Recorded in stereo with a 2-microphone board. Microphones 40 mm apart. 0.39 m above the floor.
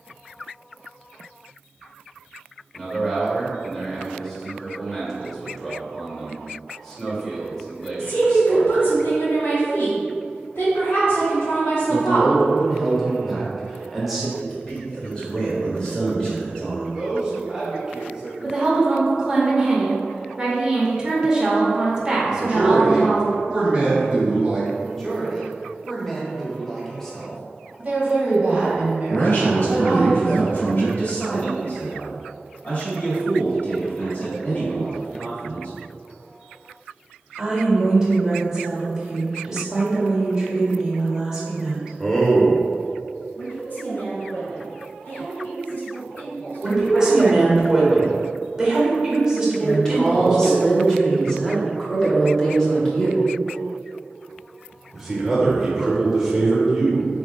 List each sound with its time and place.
2.7 s a man speaking: 5° left (ahead or behind), 1.4 m
8.0 s a woman speaking: 65° left (ahead or behind), 1.9 m
11.9 s a man speaking: 5° right (ahead or behind), 1.0 m
14.4 s a man speaking: 20° left (ahead or behind), 1.7 m
16.9 s a man speaking: 20° right (ahead or behind), 1.5 m
18.4 s a woman speaking: 20° right (ahead or behind), 0.9 m
22.2 s a man speaking: 30° right (ahead or behind), 1.3 m
24.8 s a man speaking: 10° left (ahead or behind), 1.0 m
27.8 s a woman speaking: 40° right (ahead or behind), 1.5 m
29.1 s a man speaking: 55° left (ahead or behind), 1.8 m
31.0 s a man speaking: 40° left (ahead or behind), 1.8 m
37.4 s a woman speaking: 15° right (ahead or behind), 1.1 m
42.0 s a man speaking: 15° left (ahead or behind), 0.8 m
43.4 s a woman speaking: 55° left (ahead or behind), 1.9 m
46.6 s a woman speaking: 20° right (ahead or behind), 1.1 m
49.6 s a woman speaking: 15° left (ahead or behind), 1.1 m
54.9 s a man speaking: 5° right (ahead or behind), 1.0 m